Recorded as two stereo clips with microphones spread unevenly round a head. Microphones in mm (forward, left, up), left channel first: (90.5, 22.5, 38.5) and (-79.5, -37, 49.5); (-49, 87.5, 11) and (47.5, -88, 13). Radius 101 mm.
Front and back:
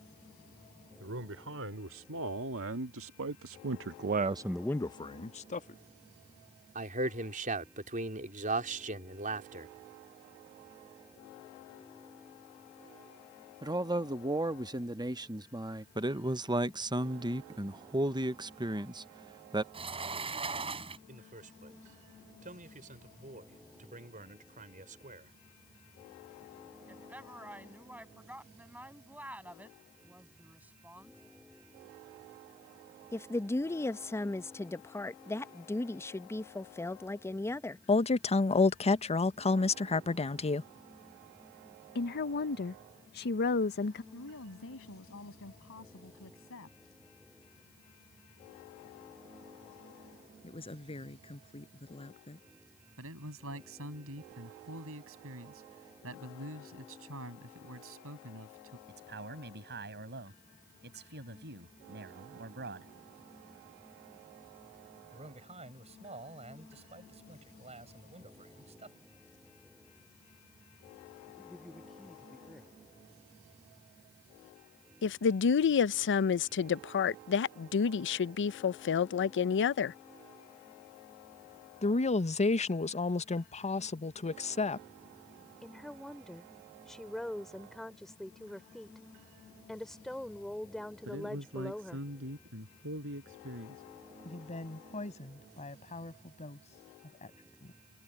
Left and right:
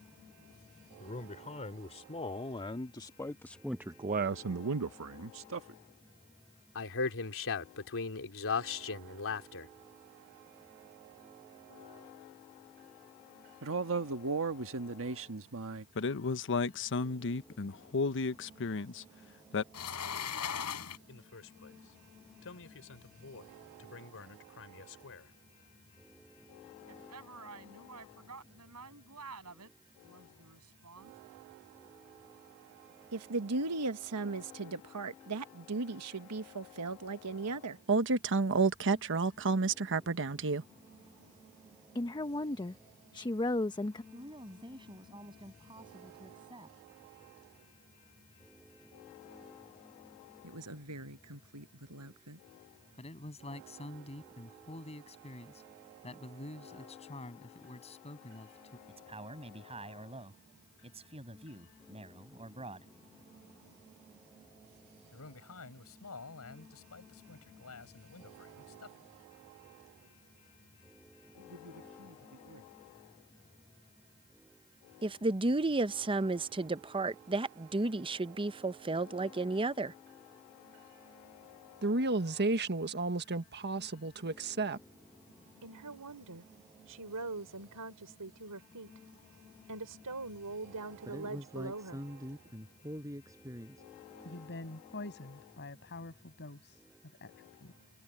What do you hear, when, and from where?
1.0 s a man speaking: straight behind; by 5.8 s 30° right
6.8 s a man speaking: 145° left
13.6 s a man speaking: 90° right
15.9 s a man speaking: 130° left
19.7 s a sliding door: 135° left
21.1 s a man speaking: 150° left
26.9 s a woman speaking: 80° right
33.1 s a woman speaking: 55° right
37.9 s a woman speaking: 35° right
42.0 s a woman speaking: 50° left
44.1 s a woman speaking: 10° left
50.4 s a woman speaking: 45° right
53.0 s a man speaking: straight behind
58.9 s a man speaking: 125° right
65.1 s a man speaking: 140° left
71.4 s a man speaking: 70° right
75.0 s a woman speaking: 5° left
81.8 s a woman speaking: 30° right
85.6 s a woman speaking: 70° right
91.0 s a man speaking: 135° right
94.2 s a woman speaking: 75° left